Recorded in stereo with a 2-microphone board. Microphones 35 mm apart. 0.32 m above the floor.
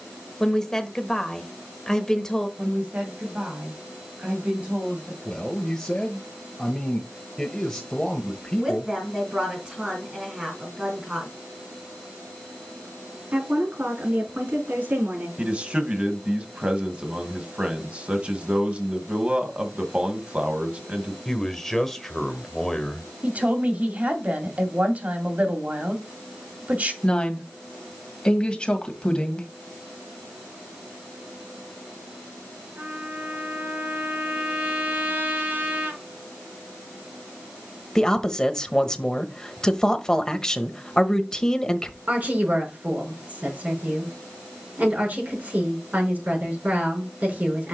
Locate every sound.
0.4 s a woman speaking: 15° left (ahead or behind), 1.2 m
2.6 s a woman speaking: 45° right (ahead or behind), 2 m
5.2 s a man speaking: 15° left (ahead or behind), 1.1 m
8.6 s a woman speaking: 25° right (ahead or behind), 3 m
13.3 s a woman speaking: 65° right (ahead or behind), 4 m
15.4 s a man speaking: 40° right (ahead or behind), 1.7 m
21.2 s a man speaking: 5° left (ahead or behind), 1.2 m
23.2 s a woman speaking: 55° right (ahead or behind), 2 m
27.0 s a woman speaking: 25° left (ahead or behind), 1.9 m
32.8 s a trumpet: 70° right (ahead or behind), 4 m
38.0 s a man speaking: 15° left (ahead or behind), 1.1 m
42.1 s a woman speaking: 50° right (ahead or behind), 5 m